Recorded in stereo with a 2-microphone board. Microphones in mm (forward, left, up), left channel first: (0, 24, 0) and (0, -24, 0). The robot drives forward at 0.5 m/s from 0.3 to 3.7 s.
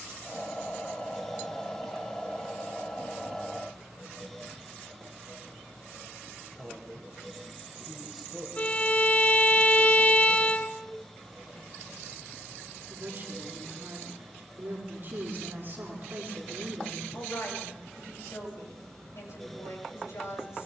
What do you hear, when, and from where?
6.6 s a man speaking: 5° right (ahead or behind), 2.5 m
8.6 s a violin: 30° left (ahead or behind), 0.5 m
12.9 s a woman speaking: 45° right (ahead or behind), 6 m
17.1 s a woman speaking: 75° left (ahead or behind), 8.5 m